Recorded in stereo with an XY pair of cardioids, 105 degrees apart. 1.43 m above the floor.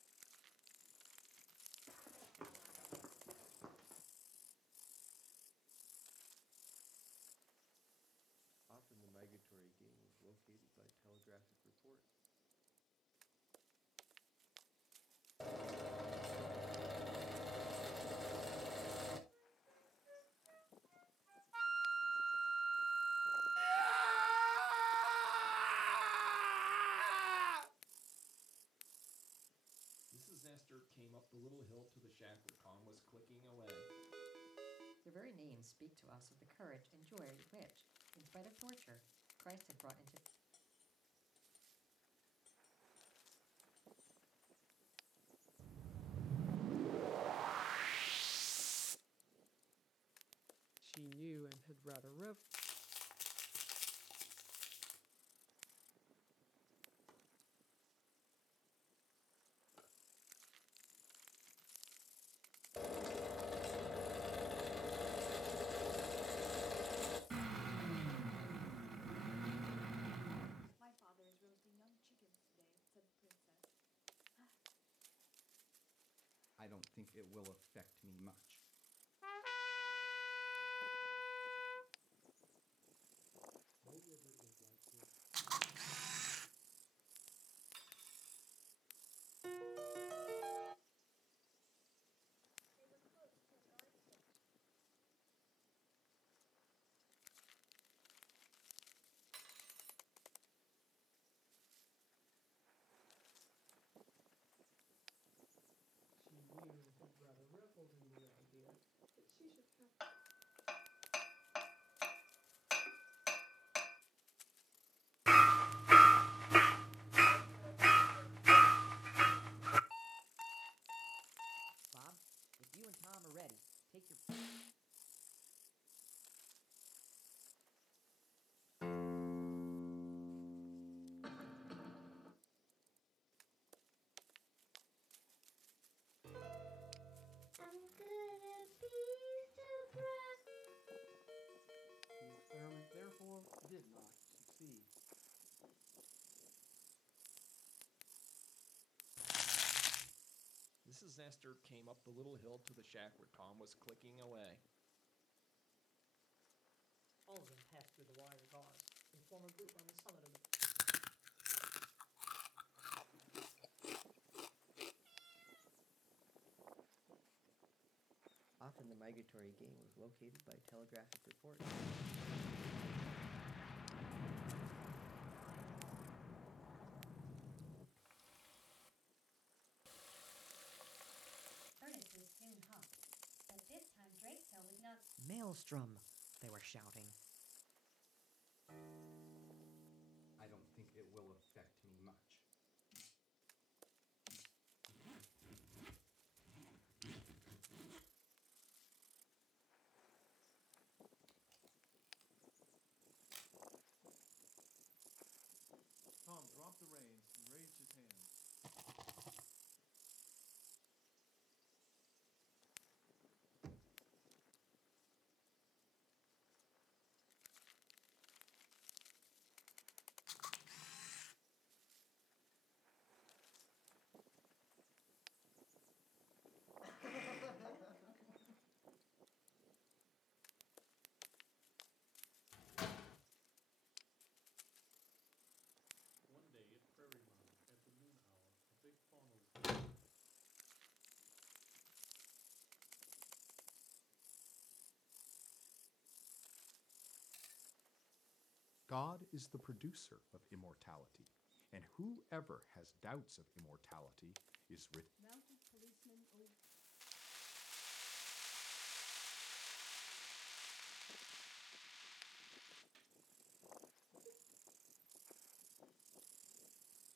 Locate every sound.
1.9 s running footsteps: 20° right, 6 m; by 4.0 s 15° right, 3.5 m
8.7 s a man speaking: 15° right, 2.5 m
15.4 s a drill: 5° right, 3.5 m
19.3 s a flute: 50° right, 5 m
21.5 s a flute: 20° right, 0.6 m
23.6 s a scream: 55° right, 1.3 m
30.1 s a man speaking: 5° left, 3.5 m
33.7 s a ringtone: 25° right, 2 m
35.0 s a man speaking: 35° right, 3 m
40.3 s cutlery clinking: 35° left, 2.5 m
45.6 s a whoosh: 65° right, 0.6 m
50.8 s a woman speaking: 10° right, 0.8 m
52.5 s crumpling: 45° left, 2.5 m
57.1 s chopping: 15° right, 4.5 m
62.8 s a drill: 15° left, 2.5 m
67.3 s a drill: 30° right, 7.5 m
70.8 s a woman speaking: 20° left, 4 m
76.6 s a man speaking: straight ahead, 1.2 m
79.2 s a trumpet: 25° left, 0.9 m
83.8 s a man speaking: 10° right, 4 m
85.3 s a camera shutter: 50° right, 0.7 m
87.7 s cutlery clinking: 40° right, 8 m
89.4 s a piano: 25° right, 0.6 m
92.8 s a woman speaking: 30° right, 7 m
99.3 s cutlery clinking: 40° right, 4 m
106.2 s a woman speaking: 30° right, 5.5 m
110.0 s hammering: 20° left, 3 m
115.3 s hammering: 5° right, 0.5 m
119.9 s an alarm clock: 20° left, 1.7 m
121.9 s a man speaking: 60° right, 0.9 m
124.3 s a snare drum: 15° left, 0.5 m
128.8 s a guitar: 20° left, 1.8 m
131.2 s a cough: 5° right, 3.5 m
136.2 s a piano: 55° right, 4.5 m
137.6 s singing: 20° right, 1.3 m
140.5 s a ringtone: 20° left, 3 m
142.2 s a man speaking: 65° left, 1.6 m
149.2 s crumpling: 50° left, 0.5 m
150.8 s a man speaking: 30° right, 1.2 m
157.3 s a man speaking: 15° right, 4.5 m
160.5 s chewing: 45° left, 0.5 m
165.0 s a cat meowing: 50° right, 4 m
168.6 s a man speaking: 25° right, 1.4 m
171.6 s an explosion: 30° left, 1.2 m
178.0 s a running tap: 15° left, 1.8 m
181.8 s a woman speaking: 40° right, 8 m
185.2 s a man speaking: 65° right, 0.8 m
188.7 s a guitar: 35° right, 7 m
190.4 s a man speaking: 40° left, 4.5 m
192.9 s dripping: 30° left, 4 m
194.9 s a zipper: 20° right, 2 m
201.3 s a camera shutter: 25° right, 2.5 m
206.3 s a man speaking: 30° left, 2 m
208.6 s a rattle: 15° right, 0.7 m
213.6 s knocking: 45° right, 1.1 m
220.3 s a camera shutter: 70° left, 0.6 m
226.5 s laughter: 35° left, 2.5 m
232.5 s a door slam: 65° left, 2.5 m
236.3 s a man speaking: 40° right, 3.5 m
239.6 s a door slam: 15° left, 3 m
247.3 s a camera shutter: 15° right, 5 m
248.9 s a man speaking: 25° left, 0.7 m
255.2 s a woman speaking: 60° left, 2.5 m
256.6 s keys jangling: 10° left, 1.4 m
262.9 s a gunshot: 45° right, 2.0 m
264.2 s a cowbell: 70° right, 6.5 m